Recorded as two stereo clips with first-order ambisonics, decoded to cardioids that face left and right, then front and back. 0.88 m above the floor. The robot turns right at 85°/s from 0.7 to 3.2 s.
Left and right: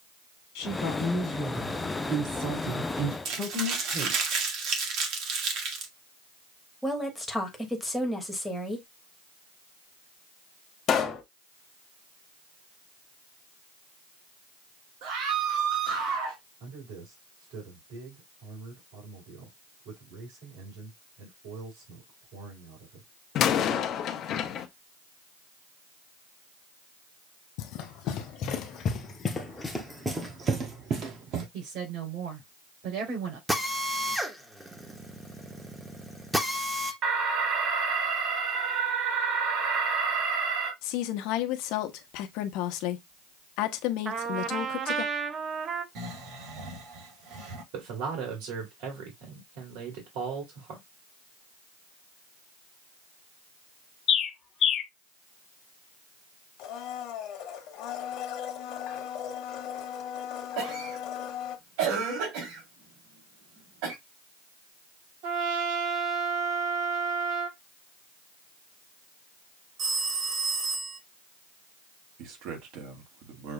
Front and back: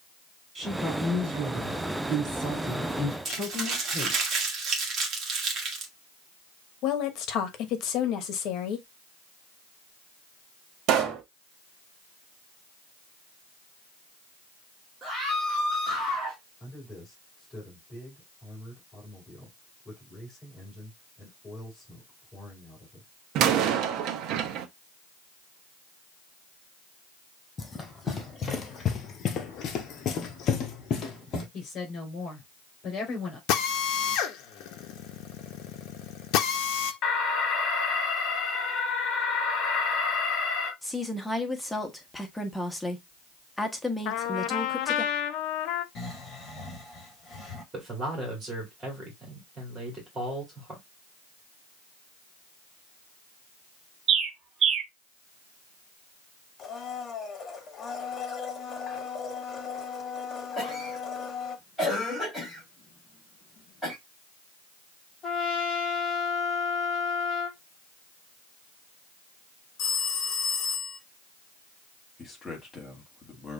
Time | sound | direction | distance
0.6 | a woman speaking | 100° left | 3 m
3.2 | crumpling | 125° right | 1.5 m
6.8 | a woman speaking | 5° left | 1.2 m
10.9 | a pop | 145° left | 1.4 m
15.0 | a scream | 100° right | 1.6 m
16.6 | a man speaking | 75° right | 4 m
23.4 | a door slam | 140° left | 0.7 m
27.6 | running footsteps | 75° left | 1.7 m
31.5 | a woman speaking | 55° right | 4 m
33.5 | a drill | 5° right | 0.9 m
37.0 | an alarm | 50° right | 2.5 m
40.8 | a woman speaking | 85° left | 1.0 m
44.0 | a trumpet | 30° right | 0.5 m
46.0 | snoring | 55° right | 4 m
47.7 | a man speaking | 105° right | 2 m
54.1 | a bird | 135° left | 0.8 m
56.6 | a blender | 60° left | 1.2 m
60.6 | a cough | 80° right | 3 m
65.2 | a trumpet | 80° right | 5 m
69.8 | a phone ringing | 40° right | 2 m
72.2 | a man speaking | 70° right | 1.6 m